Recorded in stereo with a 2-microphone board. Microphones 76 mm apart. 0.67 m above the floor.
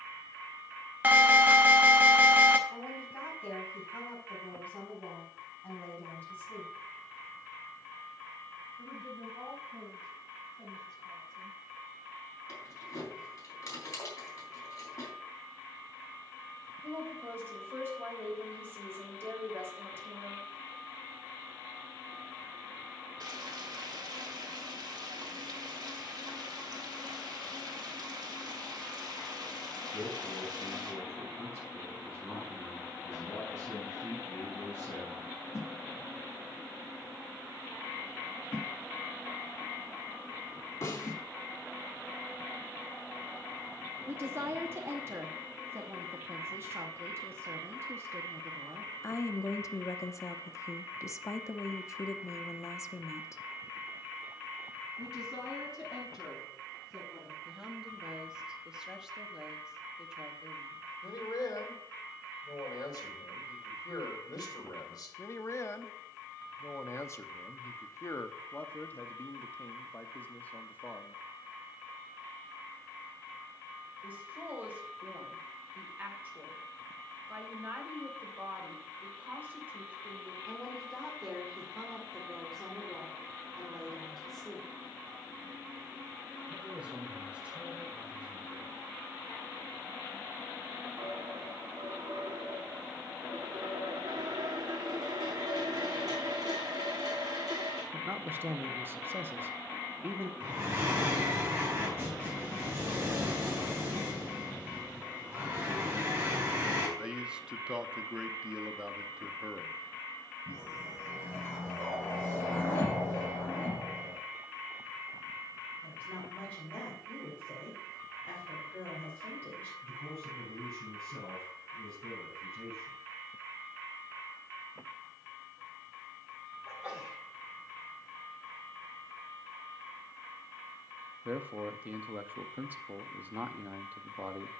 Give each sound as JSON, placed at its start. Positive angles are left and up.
{"t": 1.0, "sound": "an alarm", "side_deg": -25, "distance_m": 0.8}
{"t": 2.7, "sound": "a woman speaking", "side_deg": 25, "distance_m": 4.0}
{"t": 8.8, "sound": "a woman speaking", "side_deg": 10, "distance_m": 5.5}
{"t": 12.5, "sound": "keys jangling", "side_deg": 45, "distance_m": 3.5}
{"t": 16.8, "sound": "a woman speaking", "side_deg": -30, "distance_m": 3.5}
{"t": 23.2, "sound": "frying", "side_deg": -70, "distance_m": 2.0}
{"t": 29.9, "sound": "a man speaking", "side_deg": 20, "distance_m": 5.0}
{"t": 33.0, "sound": "a man speaking", "side_deg": 20, "distance_m": 5.0}
{"t": 35.5, "sound": "a whoosh", "side_deg": 40, "distance_m": 1.4}
{"t": 40.8, "sound": "a snare drum", "side_deg": 45, "distance_m": 1.4}
{"t": 44.1, "sound": "a woman speaking", "side_deg": -35, "distance_m": 0.9}
{"t": 49.0, "sound": "a woman speaking", "side_deg": 40, "distance_m": 0.7}
{"t": 55.0, "sound": "a woman speaking", "side_deg": -10, "distance_m": 6.0}
{"t": 57.5, "sound": "a woman speaking", "side_deg": -10, "distance_m": 1.2}
{"t": 61.0, "sound": "a man speaking", "side_deg": 65, "distance_m": 3.0}
{"t": 65.2, "sound": "a man speaking", "side_deg": 40, "distance_m": 0.8}
{"t": 68.5, "sound": "a man speaking", "side_deg": 25, "distance_m": 0.8}
{"t": 74.0, "sound": "a woman speaking", "side_deg": -25, "distance_m": 3.0}
{"t": 80.5, "sound": "a woman speaking", "side_deg": 5, "distance_m": 2.0}
{"t": 86.5, "sound": "a man speaking", "side_deg": -15, "distance_m": 2.0}
{"t": 91.0, "sound": "a dropped coin", "side_deg": -60, "distance_m": 2.0}
{"t": 97.9, "sound": "a man speaking", "side_deg": -30, "distance_m": 0.6}
{"t": 100.4, "sound": "breathing", "side_deg": -25, "distance_m": 3.5}
{"t": 107.0, "sound": "a man speaking", "side_deg": -15, "distance_m": 0.6}
{"t": 110.5, "sound": "a whoosh", "side_deg": 35, "distance_m": 3.5}
{"t": 115.8, "sound": "a woman speaking", "side_deg": 25, "distance_m": 3.0}
{"t": 119.8, "sound": "a man speaking", "side_deg": 10, "distance_m": 5.5}
{"t": 126.7, "sound": "a sneeze", "side_deg": -10, "distance_m": 6.5}
{"t": 131.2, "sound": "a man speaking", "side_deg": -25, "distance_m": 0.5}